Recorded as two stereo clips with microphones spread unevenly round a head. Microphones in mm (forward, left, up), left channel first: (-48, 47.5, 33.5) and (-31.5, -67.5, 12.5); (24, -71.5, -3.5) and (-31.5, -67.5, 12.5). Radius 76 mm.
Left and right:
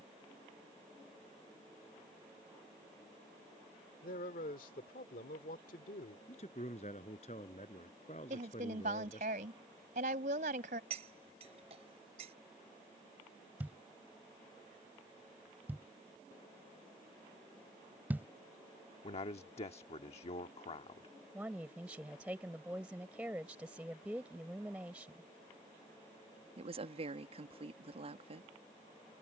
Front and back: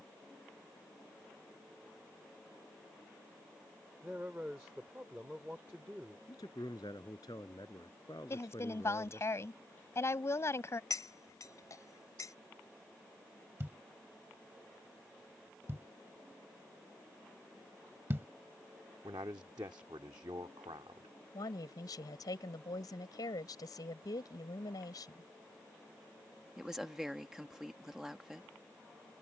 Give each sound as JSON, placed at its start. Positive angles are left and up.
{"t": 4.0, "sound": "a man speaking", "azimuth_deg": 100}
{"t": 6.3, "sound": "a man speaking", "azimuth_deg": 50}
{"t": 8.3, "sound": "a woman speaking", "azimuth_deg": -45}
{"t": 10.9, "sound": "cutlery clinking", "azimuth_deg": -30}
{"t": 13.6, "sound": "a thud", "azimuth_deg": -165}
{"t": 19.0, "sound": "a man speaking", "azimuth_deg": 135}
{"t": 21.3, "sound": "a woman speaking", "azimuth_deg": 0}
{"t": 26.6, "sound": "a woman speaking", "azimuth_deg": -100}